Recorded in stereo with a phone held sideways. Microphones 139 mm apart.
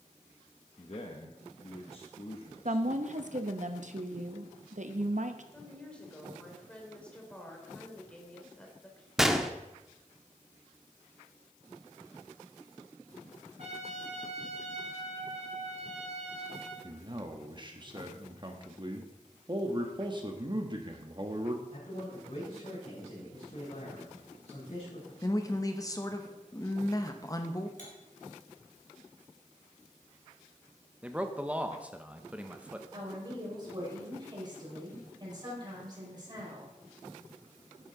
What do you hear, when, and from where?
0.8 s a man speaking: 45° left (ahead or behind), 0.9 m
2.6 s a woman speaking: 60° right (ahead or behind), 0.9 m
5.5 s a woman speaking: 10° left (ahead or behind), 2.5 m
9.2 s a gunshot: centre (ahead or behind), 0.7 m
13.6 s a trumpet: 50° right (ahead or behind), 2 m
16.8 s a man speaking: 35° right (ahead or behind), 1.1 m
21.7 s a man speaking: 50° left (ahead or behind), 4.5 m
25.2 s a woman speaking: 25° left (ahead or behind), 0.8 m
27.8 s cutlery clinking: 55° left (ahead or behind), 2.5 m
31.0 s a man speaking: 10° right (ahead or behind), 0.8 m
32.9 s a woman speaking: 30° right (ahead or behind), 5 m